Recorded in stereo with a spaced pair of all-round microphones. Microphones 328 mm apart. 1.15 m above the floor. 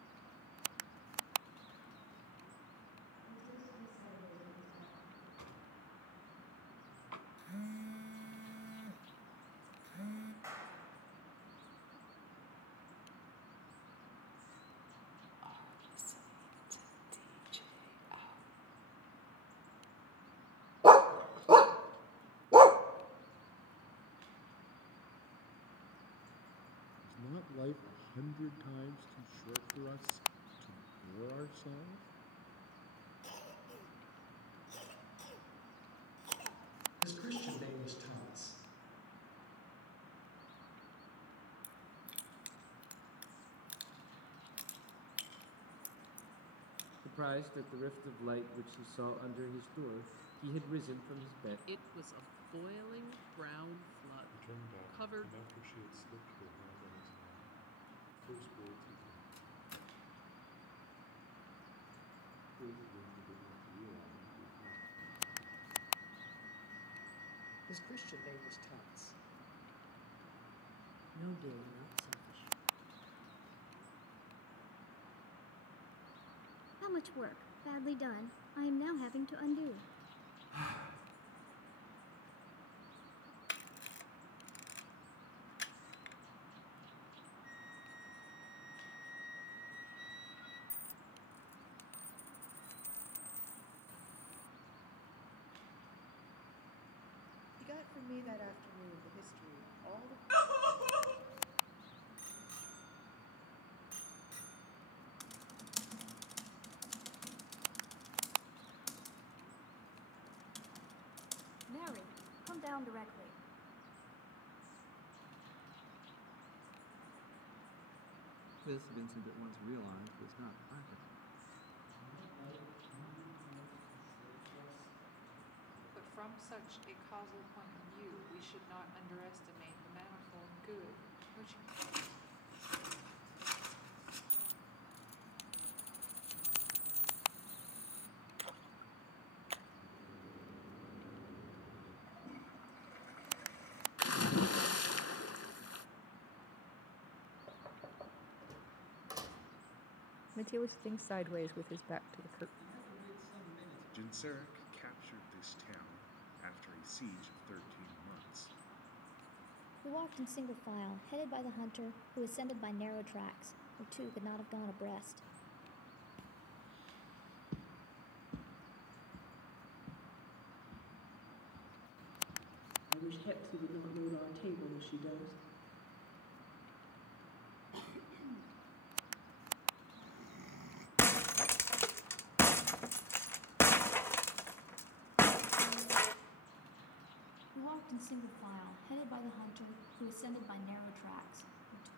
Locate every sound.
3.3 s a woman speaking: 65° left (ahead or behind), 9.5 m
5.4 s a drawer: 65° right (ahead or behind), 1.9 m
7.4 s a phone buzzing: 30° right (ahead or behind), 1.2 m
10.4 s a clap: 10° right (ahead or behind), 5.5 m
15.4 s whispering: 15° right (ahead or behind), 3.5 m
20.8 s a dog barking: 15° right (ahead or behind), 0.9 m
27.0 s a man speaking: 40° left (ahead or behind), 0.8 m
33.2 s a cough: 20° left (ahead or behind), 4 m
37.0 s a man speaking: 45° left (ahead or behind), 8 m
41.6 s crushing: 5° right (ahead or behind), 2 m
47.0 s a man speaking: 45° right (ahead or behind), 0.9 m
51.7 s a woman speaking: 45° right (ahead or behind), 0.7 m
54.3 s a man speaking: 25° left (ahead or behind), 3 m
59.3 s a microwave: 55° left (ahead or behind), 1.2 m
62.6 s a man speaking: 20° right (ahead or behind), 3 m
64.6 s a flute: 25° right (ahead or behind), 1.2 m
67.7 s a man speaking: 30° left (ahead or behind), 1.6 m
71.2 s a man speaking: 45° right (ahead or behind), 1.5 m
76.8 s a woman speaking: 45° left (ahead or behind), 0.7 m
80.5 s a gasp: 50° left (ahead or behind), 6 m
83.5 s a camera shutter: 35° left (ahead or behind), 0.8 m
87.4 s a flute: 5° right (ahead or behind), 4.5 m
90.7 s a dropped coin: 5° left (ahead or behind), 0.5 m
97.6 s a woman speaking: 25° right (ahead or behind), 2 m
100.3 s a scream: 50° left (ahead or behind), 1.5 m
102.2 s a bicycle bell: 50° right (ahead or behind), 4 m
105.2 s typing on a keyboard: centre (ahead or behind), 1.8 m
111.7 s a woman speaking: 5° right (ahead or behind), 2.5 m
118.7 s a man speaking: 55° right (ahead or behind), 1.2 m
121.9 s a man speaking: 30° left (ahead or behind), 9.5 m
126.0 s a woman speaking: centre (ahead or behind), 4 m
131.7 s scissors: 50° left (ahead or behind), 2.5 m
134.3 s a dropped coin: 20° left (ahead or behind), 0.7 m
138.4 s a splash: 20° right (ahead or behind), 0.8 m
139.7 s a sliding door: 20° left (ahead or behind), 7.5 m
142.1 s a toilet flushing: 10° left (ahead or behind), 5 m
144.0 s a splash: 50° left (ahead or behind), 0.6 m
147.5 s knocking: 10° right (ahead or behind), 3 m
150.3 s a woman speaking: 5° left (ahead or behind), 0.6 m
152.6 s a man speaking: 35° left (ahead or behind), 7 m
153.9 s a man speaking: 35° left (ahead or behind), 1.5 m
159.8 s a woman speaking: 25° left (ahead or behind), 0.8 m
166.2 s footsteps: 25° right (ahead or behind), 1.3 m; by 172.4 s 35° right (ahead or behind), 7.5 m
172.9 s a woman speaking: 45° left (ahead or behind), 2 m
177.7 s a cough: 75° right (ahead or behind), 1.3 m
181.0 s breaking glass: 5° left (ahead or behind), 0.8 m
187.6 s a woman speaking: 65° left (ahead or behind), 2.5 m